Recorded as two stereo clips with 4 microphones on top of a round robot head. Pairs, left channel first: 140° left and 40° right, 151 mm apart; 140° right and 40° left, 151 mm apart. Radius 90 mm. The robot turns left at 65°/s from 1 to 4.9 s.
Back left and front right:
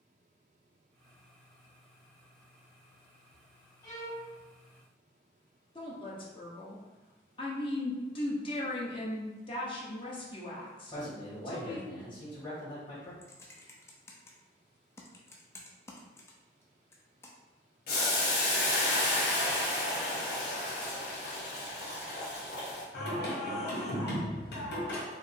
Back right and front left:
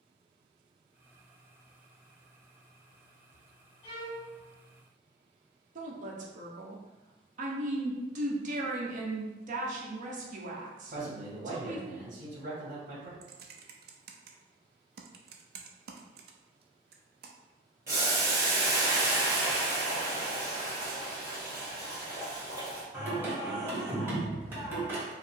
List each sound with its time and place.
3.8 s a violin: 165° right, 1.6 m; by 4.2 s 170° left, 1.6 m
5.8 s a woman speaking: 80° left, 1.0 m
10.9 s a man speaking: 80° left, 1.7 m
13.2 s typing on a keyboard: 65° left, 0.6 m
17.9 s boiling: 110° left, 1.7 m
22.9 s singing: 120° left, 1.7 m